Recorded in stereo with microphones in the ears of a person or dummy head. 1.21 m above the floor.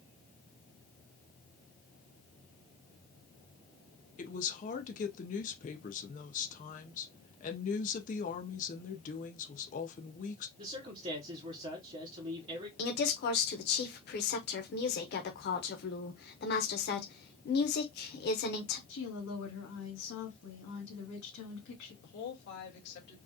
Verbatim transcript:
It was hard to get the newspapers in those times, and news of the armies and their doings was often weeks. The circumstances were such as to leave every... In a discourse to the chief preceptor of music at the court of Lu, the master said, "Music is an int..." Sheila lowered her eyes softly onto the rich-toned picture. The whole five accepted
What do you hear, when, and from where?
4.2 s a woman speaking: 30° left (ahead or behind), 0.6 m
10.6 s a man speaking: 30° right (ahead or behind), 1.0 m
12.8 s a woman speaking: 50° left (ahead or behind), 0.9 m
18.9 s a woman speaking: 65° left (ahead or behind), 1.6 m
22.0 s a woman speaking: 60° left (ahead or behind), 1.9 m